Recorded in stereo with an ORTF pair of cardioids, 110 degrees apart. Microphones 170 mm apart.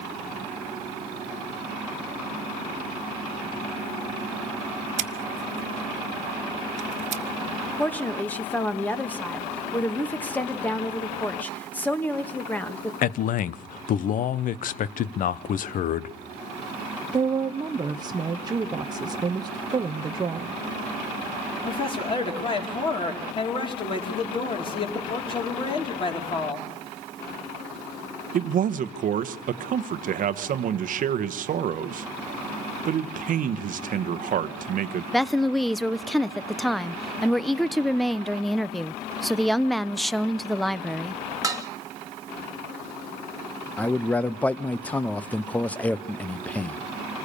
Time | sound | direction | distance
5.0 | scissors | 45° right | 1.7 m
7.8 | a woman speaking | 10° left | 1.7 m
13.0 | a man speaking | 55° left | 0.9 m
17.1 | a woman speaking | 25° right | 0.9 m
21.6 | a man speaking | 30° left | 4.5 m
28.3 | a man speaking | 55° right | 1.2 m
35.1 | a woman speaking | straight ahead | 0.7 m
41.4 | dishes clattering | 20° right | 1.8 m
43.8 | a man speaking | 10° left | 0.8 m